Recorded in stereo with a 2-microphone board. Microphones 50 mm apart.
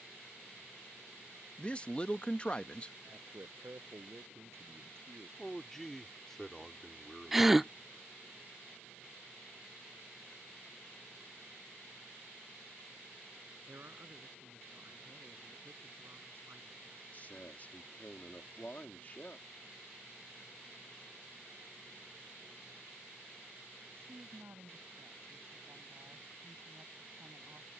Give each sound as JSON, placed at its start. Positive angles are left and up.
{"t": 1.6, "sound": "a man speaking", "side_deg": 25}
{"t": 3.0, "sound": "a man speaking", "side_deg": -60}
{"t": 5.4, "sound": "a man speaking", "side_deg": 5}
{"t": 7.3, "sound": "a gasp", "side_deg": -5}
{"t": 13.7, "sound": "a man speaking", "side_deg": -55}
{"t": 17.1, "sound": "a man speaking", "side_deg": 40}
{"t": 23.9, "sound": "a woman speaking", "side_deg": -55}